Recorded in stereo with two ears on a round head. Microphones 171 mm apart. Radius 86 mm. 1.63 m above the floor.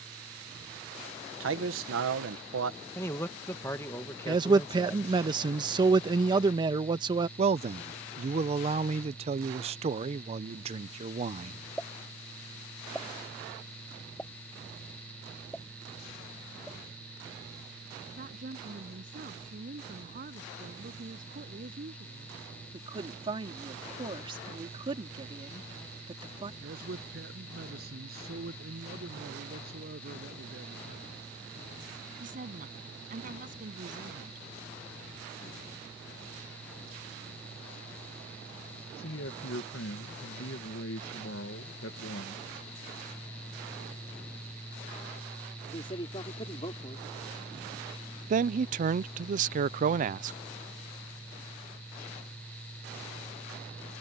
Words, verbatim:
Tiger snarled and fought. And he looked the party over. As with patent medicines, so with any other matter whatsoever. Well then, you will allow me to tell you a story while you drink your wine. That gentleman himself came in from the harvest field looking as portly as usual. We couldn't find you, of course, and we couldn't get in, but the but as with patent medicines, so with any other matter whatsoever that was ever. He said nothing, and her husband resumed. See after your friends and be in the race tomorrow at one. He said he thought he couldn't vote for it. Then he turned to the Scarecrow and asked,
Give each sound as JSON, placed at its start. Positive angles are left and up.
{"t": 1.4, "sound": "a man speaking", "side_deg": -75}
{"t": 3.0, "sound": "a man speaking", "side_deg": 15}
{"t": 4.3, "sound": "a man speaking", "side_deg": -25}
{"t": 7.4, "sound": "a man speaking", "side_deg": -35}
{"t": 11.8, "sound": "a pop", "side_deg": 5}
{"t": 18.2, "sound": "a woman speaking", "side_deg": -45}
{"t": 22.7, "sound": "a woman speaking", "side_deg": -25}
{"t": 26.6, "sound": "a man speaking", "side_deg": -55}
{"t": 32.2, "sound": "a woman speaking", "side_deg": -45}
{"t": 39.0, "sound": "a man speaking", "side_deg": 70}
{"t": 45.7, "sound": "a man speaking", "side_deg": 30}
{"t": 48.3, "sound": "a man speaking", "side_deg": -40}